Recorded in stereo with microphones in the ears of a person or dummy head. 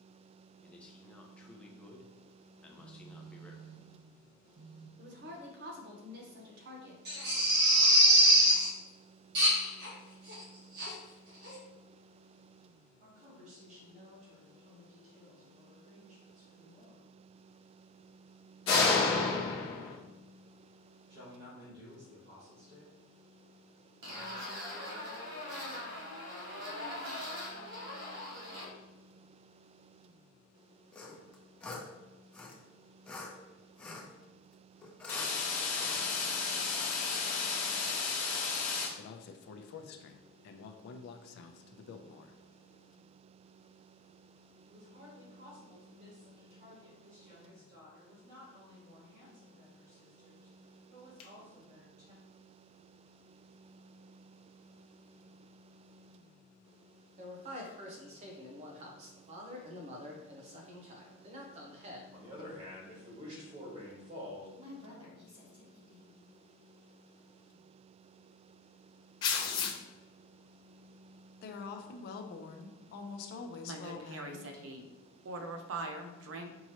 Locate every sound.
0.6 s a man speaking: 10° left (ahead or behind), 0.7 m
2.6 s a phone buzzing: 80° right, 1.2 m
5.0 s a woman speaking: 55° right (ahead or behind), 0.7 m
7.0 s a baby crying: 55° right (ahead or behind), 1.3 m
13.0 s a woman speaking: 45° right (ahead or behind), 1.8 m
18.7 s a door slam: 30° left (ahead or behind), 0.9 m
21.1 s a man speaking: 65° right (ahead or behind), 1.6 m
24.0 s a zipper: 70° right (ahead or behind), 1.2 m
30.9 s sawing: 10° left (ahead or behind), 0.7 m
35.1 s a hiss: 45° left (ahead or behind), 1.0 m
39.0 s a man speaking: 65° left (ahead or behind), 0.5 m
44.7 s a woman speaking: 60° right (ahead or behind), 2.0 m
47.0 s a woman speaking: 55° right (ahead or behind), 1.2 m
51.2 s a finger snap: 30° left (ahead or behind), 0.9 m
57.2 s a man speaking: 40° right (ahead or behind), 0.6 m
62.1 s a man speaking: 45° right (ahead or behind), 1.5 m
64.6 s a woman speaking: 35° right (ahead or behind), 1.5 m
69.2 s tearing paper: 25° left (ahead or behind), 0.6 m
71.4 s a woman speaking: 60° left (ahead or behind), 0.7 m
73.7 s a woman speaking: 80° right, 0.5 m